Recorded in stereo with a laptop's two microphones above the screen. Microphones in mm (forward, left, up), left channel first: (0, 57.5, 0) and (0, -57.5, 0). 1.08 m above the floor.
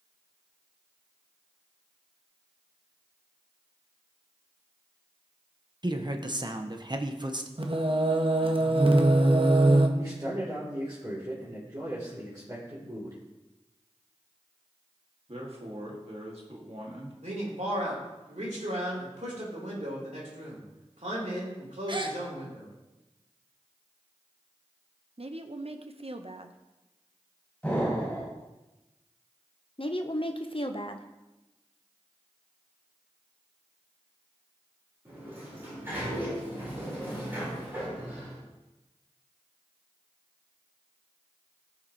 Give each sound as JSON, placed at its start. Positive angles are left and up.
{"t": 5.8, "sound": "a man speaking", "side_deg": -40, "distance_m": 0.9}
{"t": 7.6, "sound": "singing", "side_deg": -50, "distance_m": 1.0}
{"t": 10.0, "sound": "a man speaking", "side_deg": -30, "distance_m": 3.0}
{"t": 15.3, "sound": "a man speaking", "side_deg": -60, "distance_m": 1.7}
{"t": 17.2, "sound": "a man speaking", "side_deg": -80, "distance_m": 3.0}
{"t": 21.9, "sound": "a gasp", "side_deg": -45, "distance_m": 0.6}
{"t": 25.2, "sound": "a woman speaking", "side_deg": -55, "distance_m": 0.7}
{"t": 27.6, "sound": "an explosion", "side_deg": 10, "distance_m": 5.5}
{"t": 29.8, "sound": "a woman speaking", "side_deg": 50, "distance_m": 0.7}
{"t": 35.0, "sound": "a sliding door", "side_deg": -20, "distance_m": 4.0}